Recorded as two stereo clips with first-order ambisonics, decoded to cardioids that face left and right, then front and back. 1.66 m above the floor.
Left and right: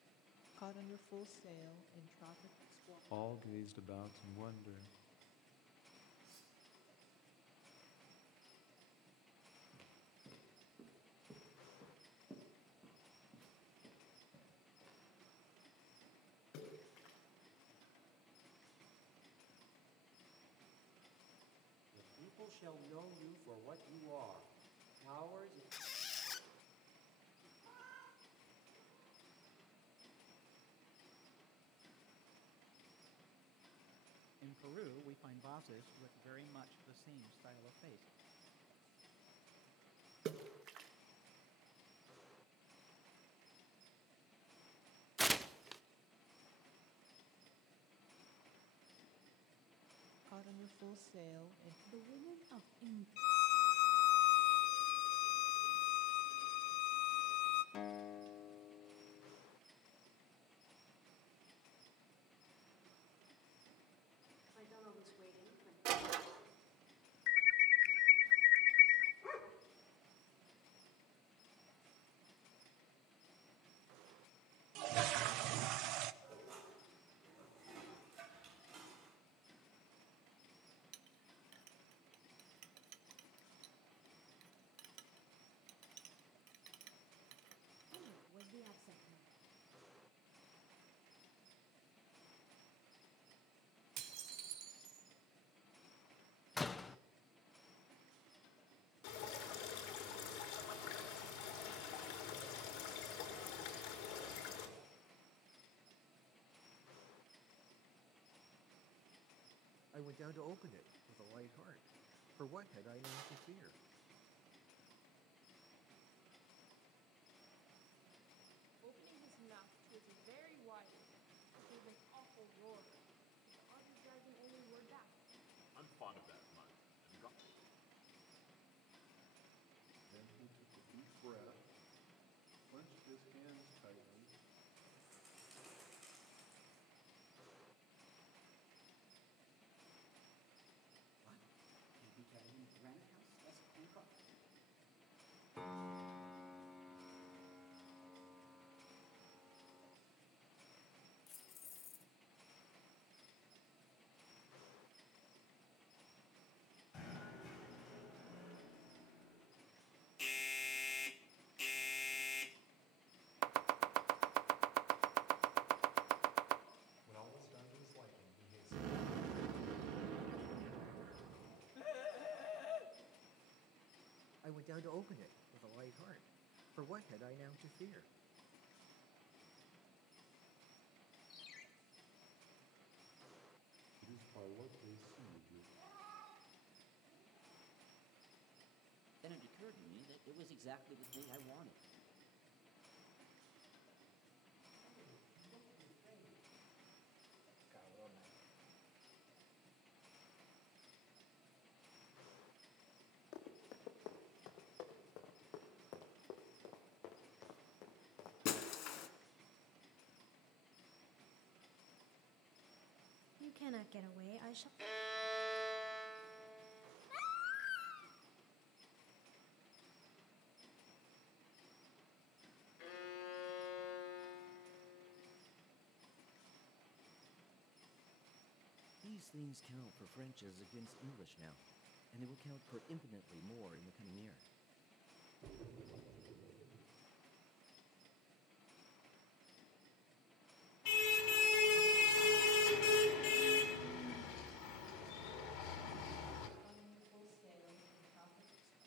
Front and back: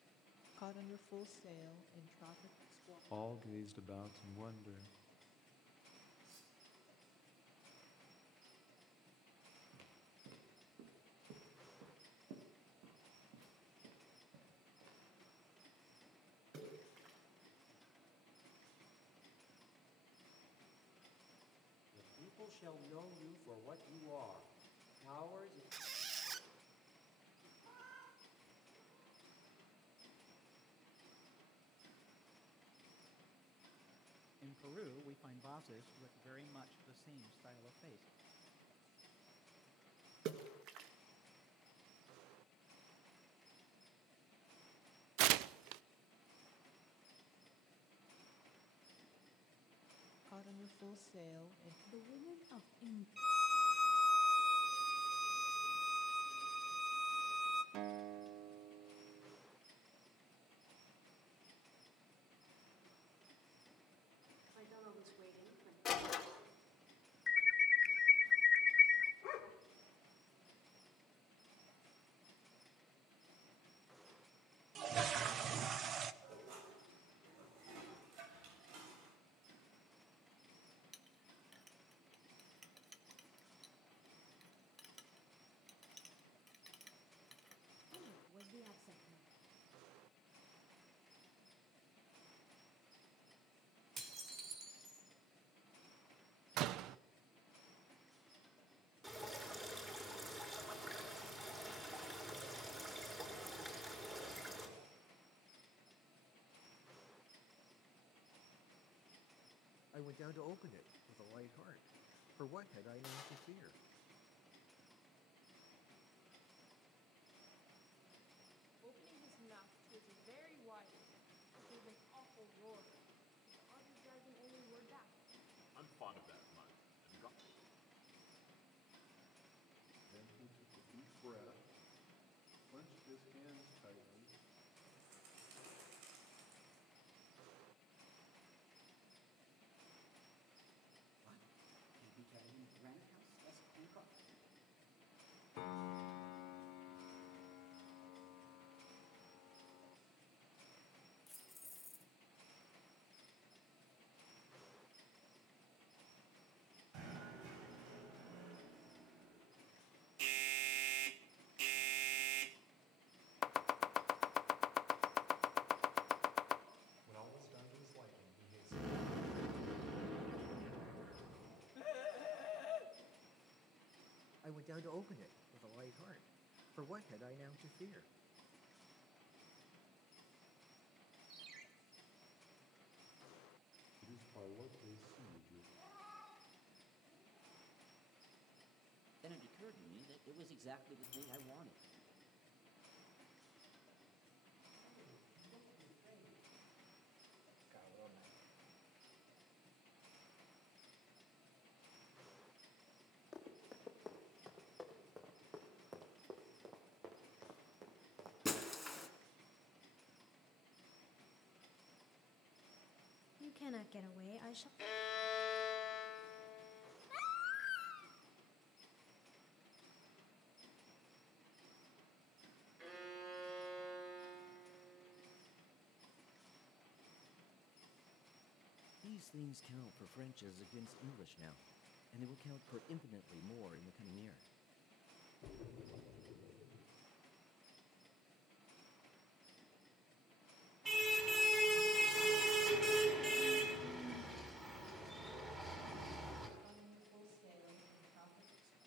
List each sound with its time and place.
0.6 s a woman speaking: 40° left, 0.6 m; by 3.0 s 55° left, 2.5 m
3.1 s a man speaking: 75° left, 1.1 m
6.2 s cutlery clinking: 165° right, 9.5 m
9.7 s footsteps: 165° right, 5 m; by 15.0 s 175° right, 8.5 m
16.5 s a splash: 130° left, 6 m
21.9 s a man speaking: 75° right, 3.5 m
25.7 s a squeak: 130° left, 0.6 m
27.6 s a cat meowing: 130° right, 3 m
34.4 s a man speaking: 95° right, 1.0 m
40.2 s a splash: 140° right, 2.0 m
45.2 s tearing paper: 175° right, 0.6 m
50.3 s a woman speaking: 80° right, 1.0 m
51.9 s a woman speaking: 50° right, 1.6 m
53.2 s a violin: 85° left, 1.1 m
57.7 s a guitar: 140° left, 0.6 m
64.5 s a woman speaking: straight behind, 6 m
65.8 s a door slam: 70° right, 4.5 m
67.3 s an alarm: 70° left, 0.8 m
69.2 s a dog barking: 25° left, 2 m
74.8 s a toilet flushing: 120° right, 1.1 m
76.2 s dishes clattering: 150° right, 6.5 m
80.9 s a clink: 95° right, 1.1 m
87.9 s a woman speaking: 115° right, 1.4 m
94.0 s dishes clattering: 115° right, 3.5 m
96.6 s a door slam: 160° left, 0.7 m
99.0 s dripping: 100° left, 5.5 m
109.9 s a man speaking: 35° right, 0.8 m
113.0 s a gunshot: 75° right, 3.5 m
118.8 s a woman speaking: 95° right, 2 m
125.8 s a man speaking: 45° left, 2.5 m
127.4 s a cowbell: 105° left, 7.5 m
130.1 s a man speaking: 85° right, 4 m
134.8 s a bird: 175° right, 9 m
141.2 s a man speaking: 145° right, 4.5 m
145.6 s a piano: 5° left, 1.5 m
151.3 s keys jangling: 80° left, 0.9 m
156.9 s knocking: 160° left, 7 m
160.2 s an alarm: 170° left, 0.8 m
163.4 s chopping: 60° right, 0.7 m
167.1 s a man speaking: 150° left, 6.5 m
168.7 s an explosion: 110° right, 6.5 m
171.8 s a scream: 45° left, 2 m
174.4 s a man speaking: 100° right, 1.1 m
181.3 s a ringtone: 140° left, 3 m
184.0 s a man speaking: 75° right, 4 m
185.8 s a cat meowing: 85° right, 1.4 m
189.2 s a man speaking: 115° right, 1.6 m
191.0 s a dropped coin: straight ahead, 3 m
194.8 s a man speaking: 150° right, 9.5 m
197.7 s a man speaking: 170° right, 3 m
203.3 s running footsteps: 75° left, 3 m; by 208.3 s 130° left, 3.5 m
208.4 s breaking glass: 90° left, 2.5 m
213.4 s a woman speaking: 70° right, 1.4 m
214.8 s a violin: 10° right, 1.3 m
217.1 s a baby crying: 45° left, 2.5 m
222.8 s a violin: 110° left, 3 m
229.0 s a man speaking: straight ahead, 0.6 m
235.4 s a splash: 40° right, 2.5 m
240.8 s a car horn: 100° left, 6 m
246.6 s a woman speaking: 175° right, 9 m